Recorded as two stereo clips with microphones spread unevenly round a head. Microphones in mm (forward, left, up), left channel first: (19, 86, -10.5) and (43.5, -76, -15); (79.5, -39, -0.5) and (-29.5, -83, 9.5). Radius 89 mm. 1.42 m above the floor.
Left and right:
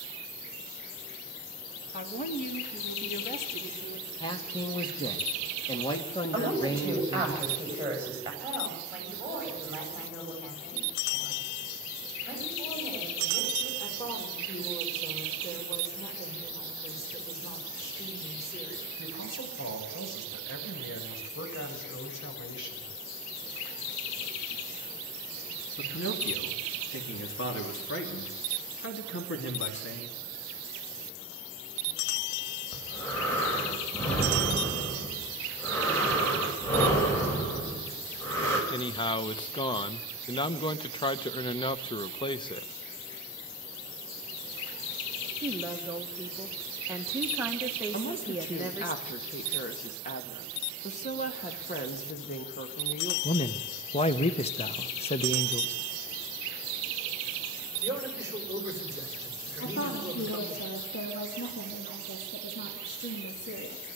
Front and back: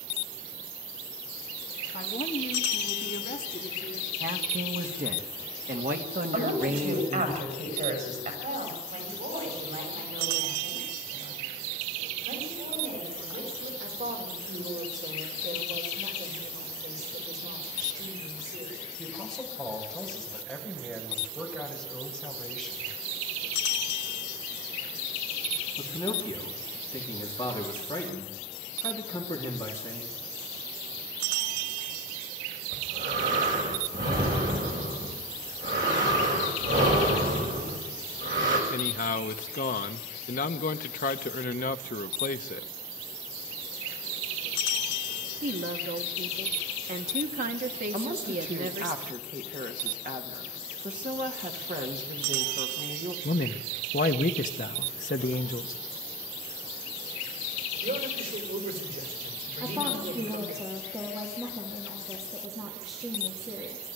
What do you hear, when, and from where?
1.9 s a woman speaking: 65° left, 2.5 m; by 4.1 s 50° left, 3.5 m
4.2 s a man speaking: 165° left, 1.9 m
6.3 s a woman speaking: 160° right, 7 m
8.4 s a woman speaking: 170° right, 8 m
13.8 s a woman speaking: 170° left, 5 m
19.0 s a man speaking: 120° left, 6 m
25.8 s a man speaking: 90° left, 3 m
32.7 s breathing: 175° left, 5 m
38.7 s a man speaking: 35° left, 0.9 m
45.4 s a woman speaking: 160° right, 1.6 m
47.9 s a woman speaking: 150° left, 1.9 m
53.2 s a man speaking: 45° left, 1.1 m
57.8 s a man speaking: 155° right, 4 m
59.6 s a woman speaking: 130° left, 2.5 m